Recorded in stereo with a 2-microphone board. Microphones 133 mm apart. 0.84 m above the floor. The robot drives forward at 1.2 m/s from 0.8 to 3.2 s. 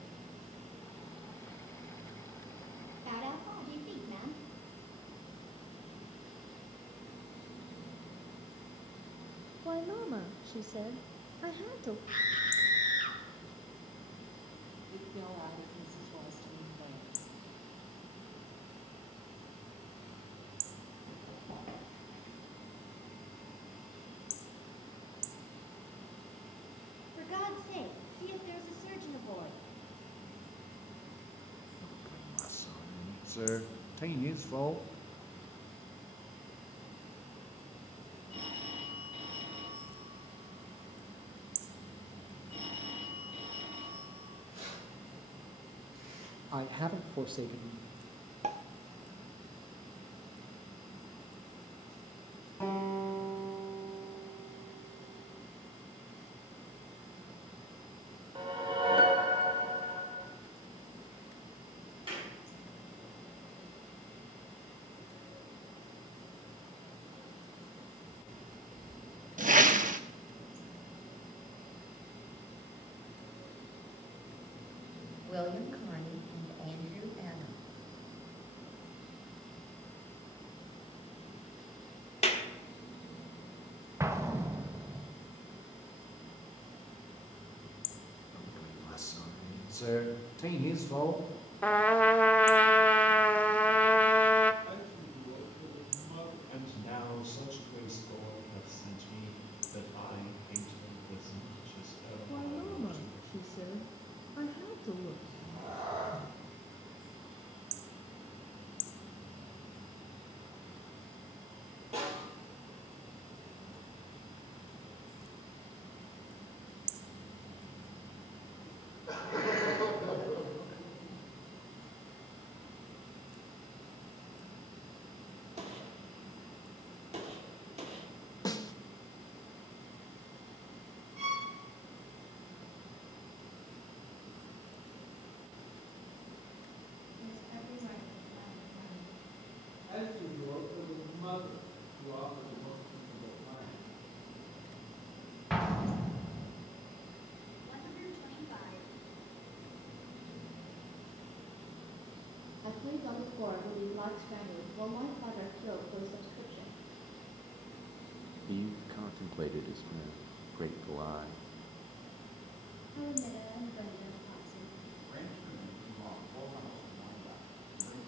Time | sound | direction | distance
3.0 | a woman speaking | 55° right (ahead or behind) | 1.4 m
9.7 | a woman speaking | 30° right (ahead or behind) | 0.6 m
12.1 | a scream | 80° left | 1.8 m
14.9 | a woman speaking | 45° right (ahead or behind) | 1.4 m
21.1 | running footsteps | 80° right | 5 m
27.2 | a woman speaking | 65° left (ahead or behind) | 1.5 m
31.8 | a man speaking | 20° left (ahead or behind) | 0.6 m
38.3 | a phone ringing | 55° right (ahead or behind) | 1.5 m
44.5 | keys jangling | 50° right (ahead or behind) | 6.5 m
46.5 | a man speaking | 35° right (ahead or behind) | 0.8 m
48.4 | a pop | 60° right (ahead or behind) | 0.5 m
52.6 | a guitar | 15° left (ahead or behind) | 3 m
58.4 | a whoosh | 40° right (ahead or behind) | 1.8 m
62.1 | a clap | 45° right (ahead or behind) | 5 m
67.8 | footsteps | 40° left (ahead or behind) | 3 m
69.4 | a whoosh | 80° right | 0.8 m
75.2 | a woman speaking | centre (ahead or behind) | 3 m
82.2 | a clap | 50° left (ahead or behind) | 1.4 m
84.0 | an explosion | 20° right (ahead or behind) | 0.9 m
88.3 | a man speaking | 25° left (ahead or behind) | 2.5 m
91.6 | a trumpet | 10° left (ahead or behind) | 0.8 m
94.6 | a man speaking | 55° right (ahead or behind) | 5 m
96.5 | a woman speaking | 65° left (ahead or behind) | 3.5 m
102.3 | a woman speaking | 25° left (ahead or behind) | 1.0 m
105.2 | a cat meowing | 35° right (ahead or behind) | 3.5 m
111.9 | a snare drum | 50° right (ahead or behind) | 7 m
118.6 | laughter | 30° left (ahead or behind) | 3.5 m
125.6 | a gunshot | 55° right (ahead or behind) | 2 m
128.4 | a snare drum | 30° left (ahead or behind) | 0.6 m
131.2 | a violin | 55° right (ahead or behind) | 4 m
137.2 | a woman speaking | 85° right | 6 m
139.9 | a man speaking | 40° right (ahead or behind) | 7 m
145.5 | an explosion | centre (ahead or behind) | 2 m
147.7 | a woman speaking | 80° left | 4.5 m
152.6 | a woman speaking | 65° right (ahead or behind) | 1.5 m
158.5 | a man speaking | 35° right (ahead or behind) | 0.7 m
162.9 | a woman speaking | 55° left (ahead or behind) | 2.5 m
164.9 | a man speaking | 35° right (ahead or behind) | 6 m